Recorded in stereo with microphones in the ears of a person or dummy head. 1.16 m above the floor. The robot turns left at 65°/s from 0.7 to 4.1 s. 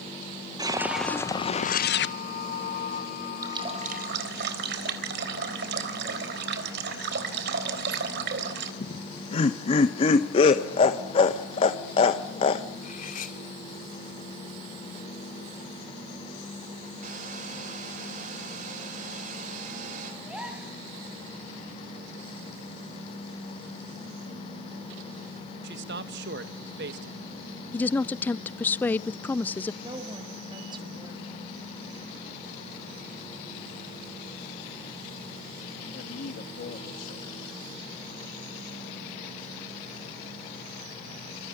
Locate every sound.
0.6 s a whoosh: 165° right, 1.1 m; by 2.1 s 100° left, 1.1 m
3.4 s a running tap: 20° right, 3.5 m; by 8.7 s 65° right, 3.5 m
8.8 s laughter: 25° left (ahead or behind), 1.4 m
12.8 s cutlery clinking: 50° left (ahead or behind), 2 m
17.0 s a hair dryer: 55° right (ahead or behind), 9.5 m
20.2 s a gasp: centre (ahead or behind), 7 m
25.6 s a man speaking: 50° right (ahead or behind), 1.5 m
27.7 s a woman speaking: 10° left (ahead or behind), 0.5 m
29.8 s a woman speaking: 35° right (ahead or behind), 4.5 m
35.9 s a man speaking: 45° left (ahead or behind), 1.9 m